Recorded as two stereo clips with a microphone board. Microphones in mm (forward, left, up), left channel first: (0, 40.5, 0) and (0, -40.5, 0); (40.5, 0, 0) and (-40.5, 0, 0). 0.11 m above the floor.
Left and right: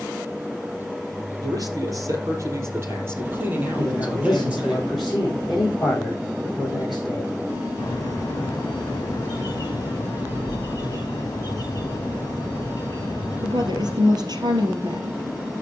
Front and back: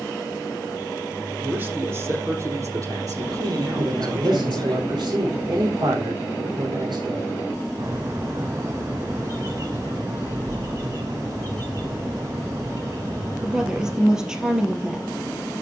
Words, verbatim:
List what separates the task of cleaning out. In my business, do I perceive any positive or negative? Your brother is the most charming of men.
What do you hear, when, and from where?
1.4 s a man speaking: 120° right, 3 m; by 4.8 s 170° right, 4 m
3.8 s a man speaking: straight behind, 5 m
7.8 s a bird: 140° left, 5 m
13.4 s a woman speaking: 100° right, 2 m